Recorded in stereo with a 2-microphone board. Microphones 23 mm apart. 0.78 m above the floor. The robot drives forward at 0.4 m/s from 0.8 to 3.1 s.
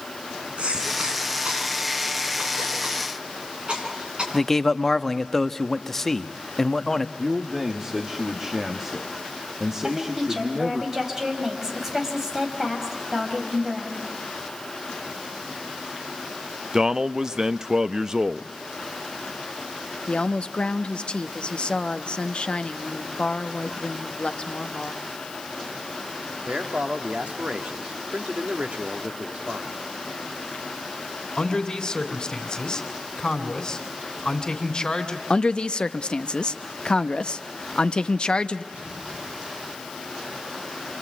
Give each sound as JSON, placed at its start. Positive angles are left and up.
{"t": 0.6, "sound": "a cough", "side_deg": -50, "distance_m": 8.5}
{"t": 4.3, "sound": "a man speaking", "side_deg": 15, "distance_m": 0.8}
{"t": 7.2, "sound": "a man speaking", "side_deg": -20, "distance_m": 1.6}
{"t": 9.8, "sound": "a woman speaking", "side_deg": -20, "distance_m": 4.5}
{"t": 16.7, "sound": "a man speaking", "side_deg": -25, "distance_m": 0.5}
{"t": 20.1, "sound": "a woman speaking", "side_deg": 50, "distance_m": 1.0}
{"t": 26.4, "sound": "a man speaking", "side_deg": -65, "distance_m": 1.8}
{"t": 31.4, "sound": "a man speaking", "side_deg": 35, "distance_m": 2.5}
{"t": 35.3, "sound": "a man speaking", "side_deg": 45, "distance_m": 0.7}
{"t": 38.7, "sound": "an explosion", "side_deg": -65, "distance_m": 7.5}